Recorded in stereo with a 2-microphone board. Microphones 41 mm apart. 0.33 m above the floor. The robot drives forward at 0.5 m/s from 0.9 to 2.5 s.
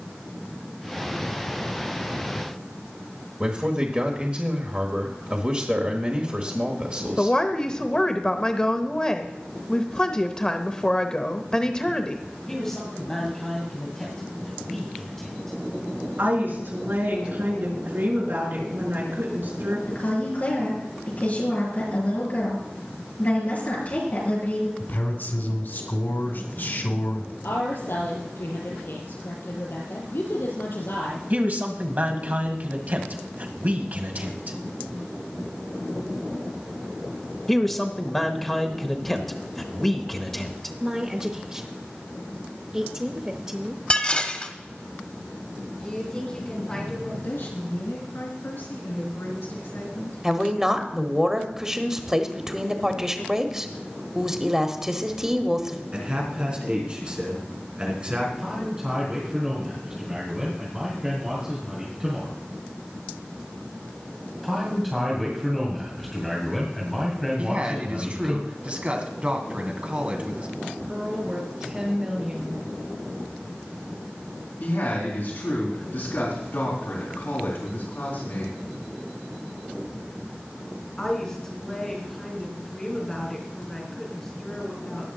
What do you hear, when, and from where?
3.4 s a man speaking: 30° right (ahead or behind), 1.4 m
7.2 s a woman speaking: 20° left (ahead or behind), 0.8 m
12.5 s a man speaking: 15° left (ahead or behind), 2.5 m
16.2 s a woman speaking: 65° right (ahead or behind), 5 m
19.9 s a woman speaking: 45° left (ahead or behind), 6.5 m
24.8 s a man speaking: 60° left (ahead or behind), 2.5 m
27.4 s a woman speaking: 75° left (ahead or behind), 5.5 m
31.3 s a man speaking: 45° right (ahead or behind), 1.8 m
37.5 s a man speaking: 5° left (ahead or behind), 0.8 m
40.8 s a woman speaking: 20° right (ahead or behind), 1.0 m
43.9 s dishes clattering: 30° left (ahead or behind), 1.1 m
45.8 s a woman speaking: 20° left (ahead or behind), 3.5 m
47.2 s a woman speaking: 65° left (ahead or behind), 4 m
50.2 s a woman speaking: 10° right (ahead or behind), 1.1 m
55.9 s a man speaking: 30° right (ahead or behind), 3 m
58.4 s a man speaking: 20° right (ahead or behind), 3 m
64.4 s a man speaking: centre (ahead or behind), 2.5 m
67.4 s a woman speaking: 35° right (ahead or behind), 2 m
70.6 s a woman speaking: 20° right (ahead or behind), 4 m
74.6 s a woman speaking: 65° left (ahead or behind), 3.5 m
81.0 s a woman speaking: 15° left (ahead or behind), 4 m